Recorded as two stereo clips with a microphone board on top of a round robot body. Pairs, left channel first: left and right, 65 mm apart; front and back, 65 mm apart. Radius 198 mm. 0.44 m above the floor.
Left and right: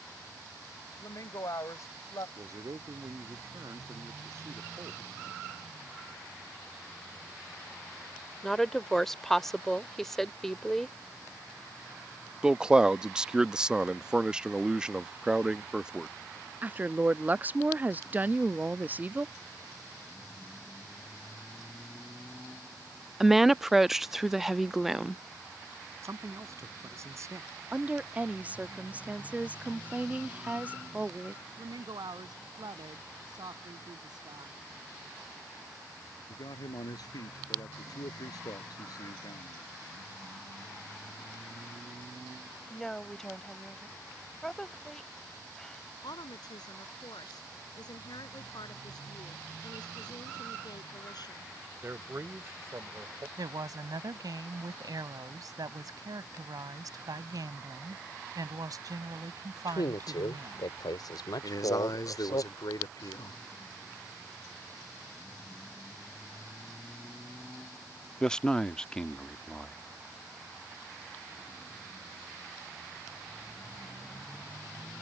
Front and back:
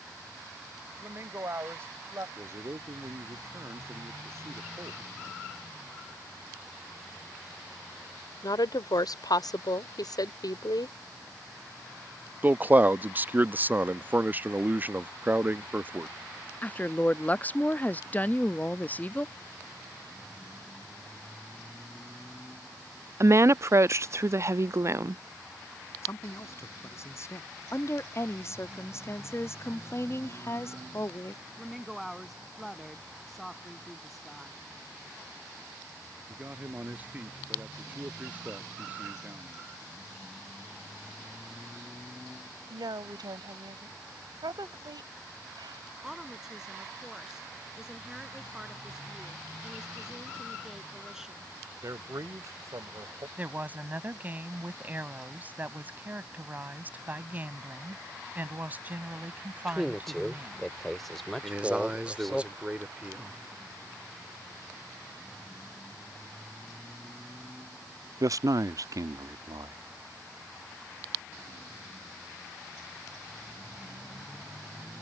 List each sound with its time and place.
0.9 s a woman speaking: 130° left
2.4 s a man speaking: 135° right
8.4 s a woman speaking: 5° left
12.4 s a man speaking: 155° right
16.6 s a woman speaking: 45° right
23.2 s a woman speaking: 175° right
26.0 s a man speaking: 45° right
27.7 s a woman speaking: 30° right
31.5 s a woman speaking: 90° right
36.3 s a man speaking: 110° left
42.7 s a woman speaking: 175° left
46.0 s a woman speaking: 100° left
51.8 s a man speaking: 140° right
53.4 s a woman speaking: 115° right
59.7 s a man speaking: 85° left
61.4 s a man speaking: 110° left
68.2 s a man speaking: 165° left